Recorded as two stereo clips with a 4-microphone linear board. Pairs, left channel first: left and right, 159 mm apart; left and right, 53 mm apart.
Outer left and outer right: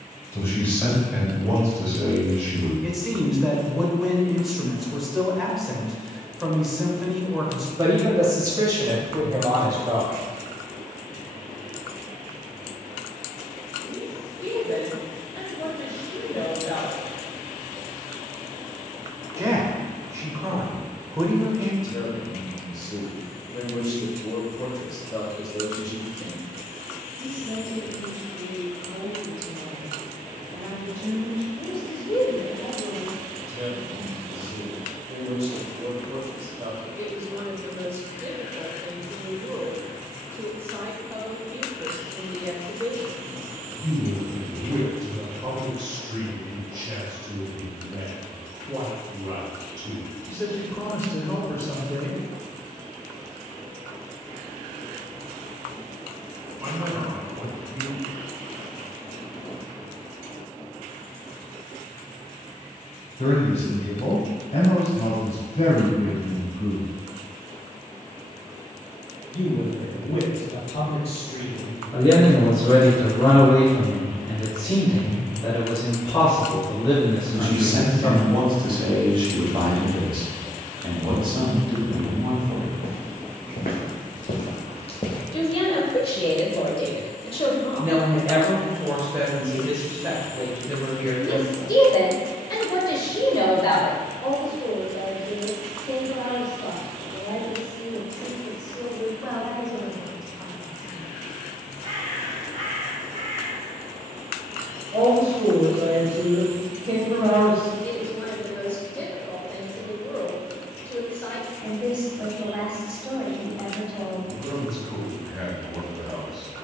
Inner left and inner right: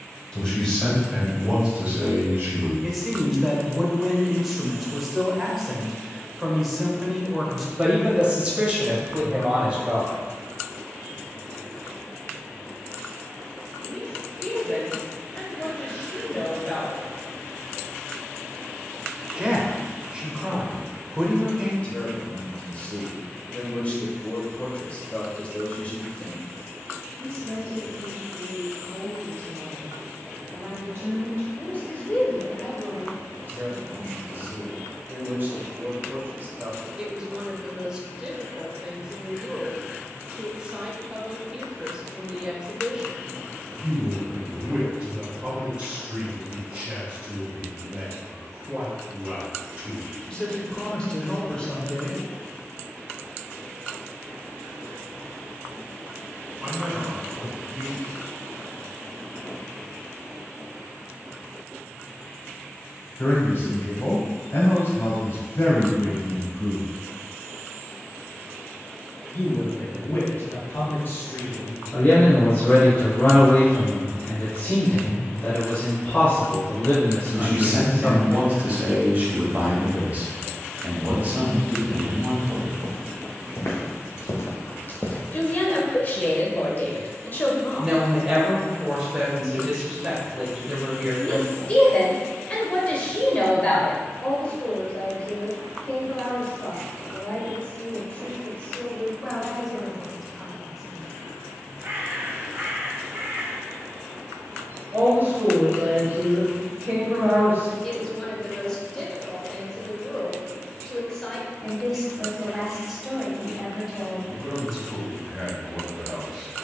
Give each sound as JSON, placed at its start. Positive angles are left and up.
{"t": 0.3, "sound": "a man speaking", "side_deg": 20, "distance_m": 1.7}
{"t": 2.8, "sound": "a man speaking", "side_deg": 0, "distance_m": 0.9}
{"t": 7.8, "sound": "a man speaking", "side_deg": -25, "distance_m": 1.3}
{"t": 13.8, "sound": "a woman speaking", "side_deg": 25, "distance_m": 1.2}
{"t": 19.4, "sound": "a man speaking", "side_deg": -20, "distance_m": 0.8}
{"t": 21.8, "sound": "a man speaking", "side_deg": 25, "distance_m": 0.9}
{"t": 27.2, "sound": "a woman speaking", "side_deg": -50, "distance_m": 1.9}
{"t": 31.6, "sound": "a man speaking", "side_deg": 30, "distance_m": 1.0}
{"t": 33.5, "sound": "a man speaking", "side_deg": -40, "distance_m": 1.1}
{"t": 37.0, "sound": "a woman speaking", "side_deg": -15, "distance_m": 0.8}
{"t": 43.8, "sound": "a man speaking", "side_deg": -25, "distance_m": 1.4}
{"t": 50.2, "sound": "a man speaking", "side_deg": 15, "distance_m": 0.9}
{"t": 56.6, "sound": "a man speaking", "side_deg": -20, "distance_m": 1.3}
{"t": 63.2, "sound": "a man speaking", "side_deg": 50, "distance_m": 1.7}
{"t": 69.3, "sound": "a man speaking", "side_deg": 45, "distance_m": 1.8}
{"t": 71.9, "sound": "a man speaking", "side_deg": 30, "distance_m": 1.3}
{"t": 77.3, "sound": "a man speaking", "side_deg": -30, "distance_m": 1.4}
{"t": 82.8, "sound": "footsteps", "side_deg": 80, "distance_m": 2.0}
{"t": 85.3, "sound": "a woman speaking", "side_deg": 35, "distance_m": 1.0}
{"t": 87.8, "sound": "a woman speaking", "side_deg": -10, "distance_m": 1.0}
{"t": 91.2, "sound": "a woman speaking", "side_deg": 25, "distance_m": 1.0}
{"t": 94.2, "sound": "a woman speaking", "side_deg": 25, "distance_m": 1.1}
{"t": 99.2, "sound": "a woman speaking", "side_deg": -5, "distance_m": 1.3}
{"t": 101.8, "sound": "a bird", "side_deg": -50, "distance_m": 1.1}
{"t": 104.9, "sound": "a woman speaking", "side_deg": -40, "distance_m": 1.4}
{"t": 107.8, "sound": "a woman speaking", "side_deg": 10, "distance_m": 1.0}
{"t": 111.6, "sound": "a woman speaking", "side_deg": -10, "distance_m": 1.5}
{"t": 114.3, "sound": "a man speaking", "side_deg": 0, "distance_m": 1.8}